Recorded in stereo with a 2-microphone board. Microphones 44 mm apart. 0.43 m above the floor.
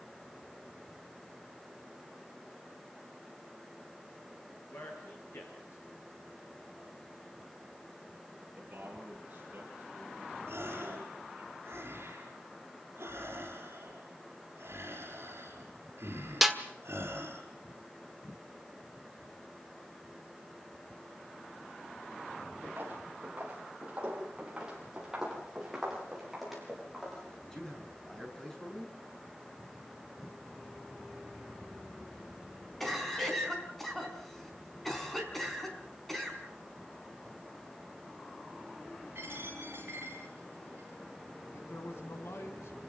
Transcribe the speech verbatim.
Where? Yeah. The bottom of the stick. Do you have a fireplace for me? There wasn't a light.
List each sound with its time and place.
4.7 s a man speaking: 80° left, 7 m; by 7.0 s 75° left (ahead or behind), 7.5 m
8.4 s a man speaking: 35° right (ahead or behind), 8.5 m
10.5 s a gasp: 60° right (ahead or behind), 6 m
16.4 s a snare drum: 5° right (ahead or behind), 1.4 m
22.6 s footsteps: 40° right (ahead or behind), 7.5 m; by 27.3 s 5° left (ahead or behind), 10 m
27.4 s a man speaking: 15° left (ahead or behind), 5.5 m
32.8 s a cough: 5° left (ahead or behind), 4.5 m
39.1 s a dropped coin: 50° right (ahead or behind), 7 m
41.5 s a man speaking: 70° left (ahead or behind), 3.5 m